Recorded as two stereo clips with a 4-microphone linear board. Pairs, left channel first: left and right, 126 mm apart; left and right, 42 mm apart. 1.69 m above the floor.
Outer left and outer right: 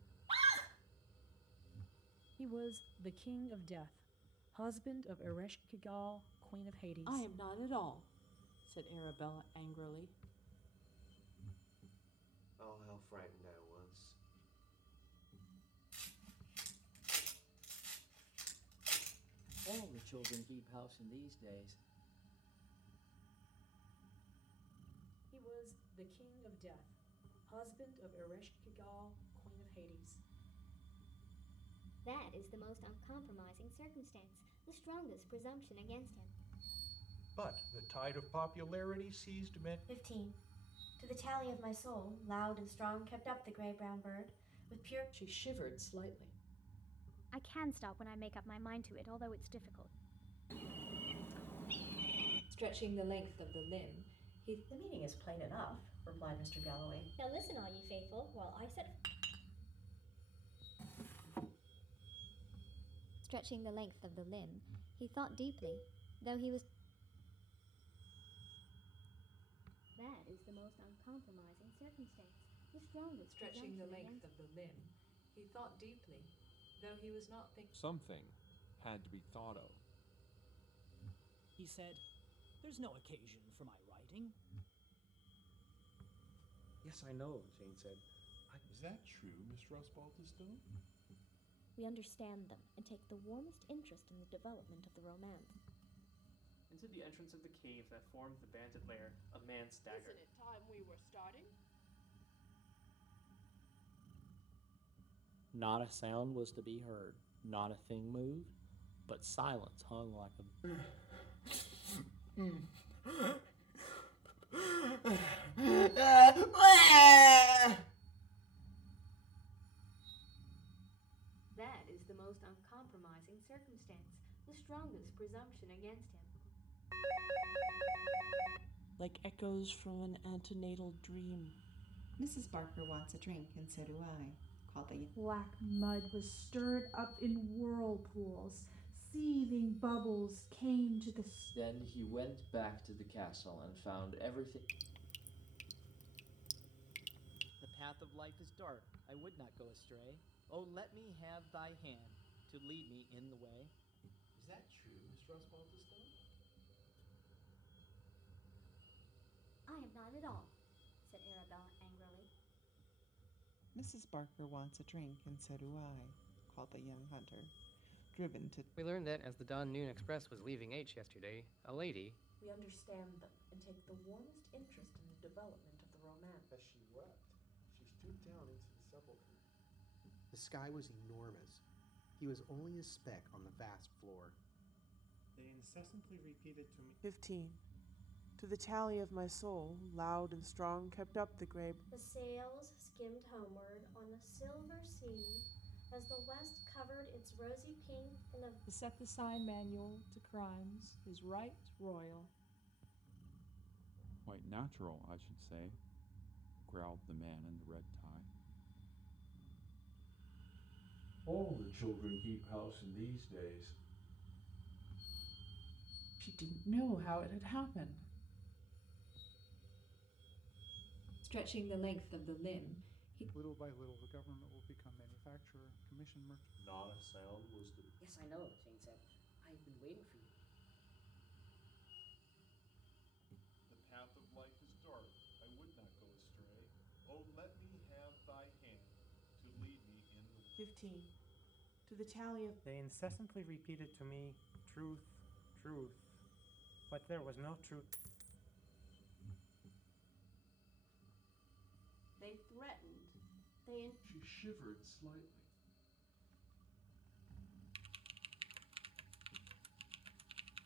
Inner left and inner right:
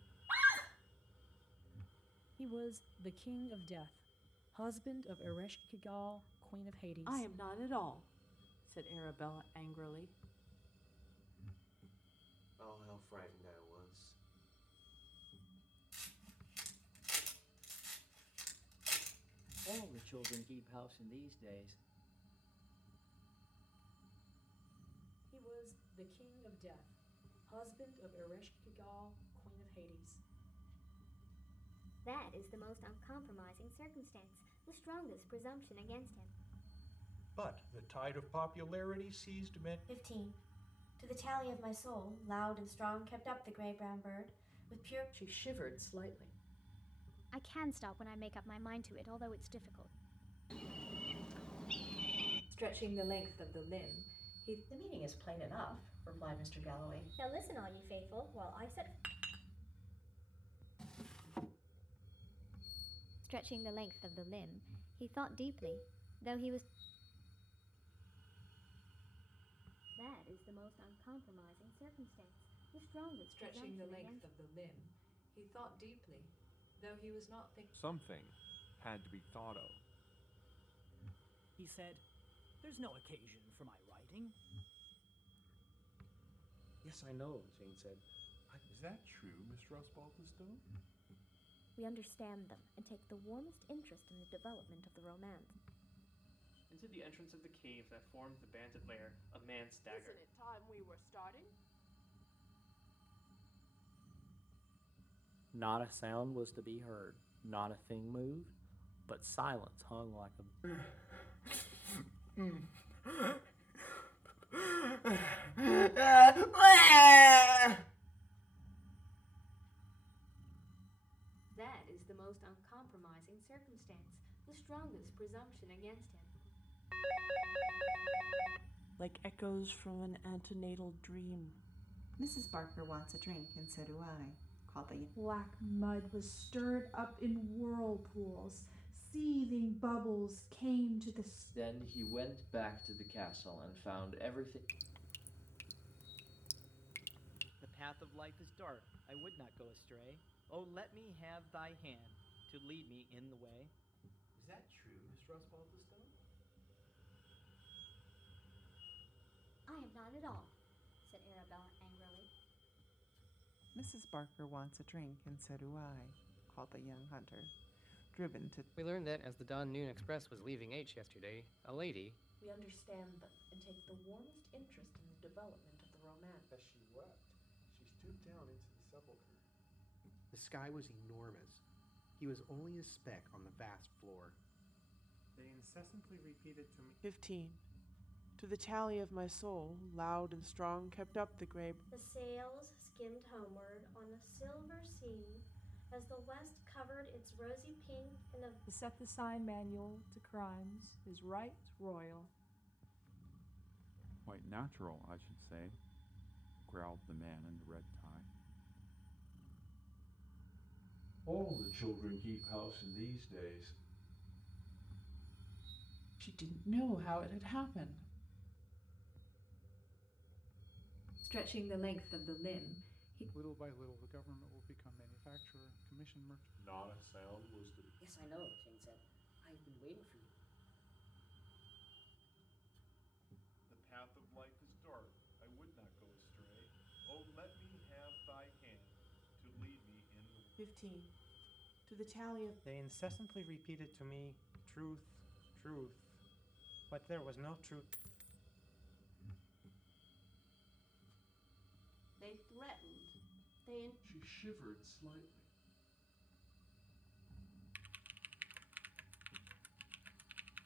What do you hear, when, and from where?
0.3 s a scream: 50° right (ahead or behind), 2.5 m
2.4 s a woman speaking: 5° right (ahead or behind), 0.9 m
7.1 s a woman speaking: 40° left (ahead or behind), 1.1 m
12.6 s a man speaking: 5° left (ahead or behind), 6.5 m
15.9 s a camera shutter: 10° left (ahead or behind), 7.5 m
19.6 s a man speaking: 30° right (ahead or behind), 2.5 m
25.3 s a woman speaking: centre (ahead or behind), 5 m
32.0 s a woman speaking: 55° left (ahead or behind), 2 m
37.4 s a man speaking: 5° left (ahead or behind), 1.8 m
39.9 s a woman speaking: 5° left (ahead or behind), 10 m
45.1 s a woman speaking: 55° left (ahead or behind), 2.5 m
47.3 s a woman speaking: 10° left (ahead or behind), 0.5 m
50.5 s a bird: 15° left (ahead or behind), 0.8 m
52.5 s a woman speaking: 50° right (ahead or behind), 5 m
54.7 s a woman speaking: 20° left (ahead or behind), 9 m
57.2 s a woman speaking: 55° right (ahead or behind), 5 m
59.0 s a clink: 30° right (ahead or behind), 3 m
60.8 s a drawer: 15° left (ahead or behind), 0.9 m
63.2 s a woman speaking: 35° right (ahead or behind), 0.8 m
65.6 s a cowbell: 25° left (ahead or behind), 6.5 m
70.0 s a woman speaking: 65° right (ahead or behind), 1.5 m
73.3 s a woman speaking: centre (ahead or behind), 6 m
77.7 s a man speaking: 50° left (ahead or behind), 0.8 m
81.6 s a man speaking: 50° right (ahead or behind), 0.7 m
86.8 s a man speaking: 5° right (ahead or behind), 1.1 m
88.7 s a man speaking: 65° right (ahead or behind), 2.0 m
91.8 s a woman speaking: 50° left (ahead or behind), 0.9 m
96.7 s a man speaking: 30° left (ahead or behind), 3.5 m
99.9 s a woman speaking: 80° left, 1.4 m
105.5 s a man speaking: 55° right (ahead or behind), 0.7 m
110.6 s crying: 45° left (ahead or behind), 1.4 m
121.6 s a woman speaking: 10° left (ahead or behind), 4.5 m
126.9 s a phone ringing: 25° right (ahead or behind), 0.9 m
129.0 s a woman speaking: 50° left (ahead or behind), 0.9 m
132.2 s a woman speaking: 90° right, 3 m
135.2 s a woman speaking: 15° right (ahead or behind), 2.5 m
141.6 s a man speaking: 35° left (ahead or behind), 3 m
144.7 s dripping: 75° left (ahead or behind), 0.6 m
147.6 s a man speaking: 35° right (ahead or behind), 0.9 m
154.4 s a man speaking: 40° right (ahead or behind), 6 m
159.7 s a woman speaking: 15° left (ahead or behind), 4.5 m
163.8 s a woman speaking: 60° left (ahead or behind), 0.8 m
168.8 s a man speaking: 5° left (ahead or behind), 0.6 m
172.4 s a woman speaking: 20° left (ahead or behind), 5.5 m
176.5 s a man speaking: 25° right (ahead or behind), 6.5 m
180.3 s a man speaking: 30° left (ahead or behind), 1.2 m
185.4 s a man speaking: 90° right, 3.5 m
187.0 s a woman speaking: 25° right (ahead or behind), 0.5 m
191.9 s a woman speaking: 30° left (ahead or behind), 6 m
198.7 s a woman speaking: 55° left (ahead or behind), 1.0 m
204.3 s a man speaking: 50° right (ahead or behind), 0.6 m
211.3 s a man speaking: 5° right (ahead or behind), 7.5 m
216.2 s a woman speaking: 15° left (ahead or behind), 3.5 m
221.2 s a woman speaking: 50° left (ahead or behind), 4 m
223.3 s a man speaking: 25° left (ahead or behind), 1.1 m
226.6 s a man speaking: 40° left (ahead or behind), 3.5 m
228.0 s a man speaking: 5° right (ahead or behind), 5 m
233.7 s a man speaking: 45° left (ahead or behind), 3.5 m
240.6 s a woman speaking: centre (ahead or behind), 2 m
242.7 s a man speaking: 15° left (ahead or behind), 1.2 m
247.9 s a dropped coin: 25° right (ahead or behind), 1.0 m
252.2 s a woman speaking: 20° left (ahead or behind), 5.5 m
254.0 s a woman speaking: 5° left (ahead or behind), 9.5 m
257.8 s typing on a keyboard: 45° right (ahead or behind), 0.5 m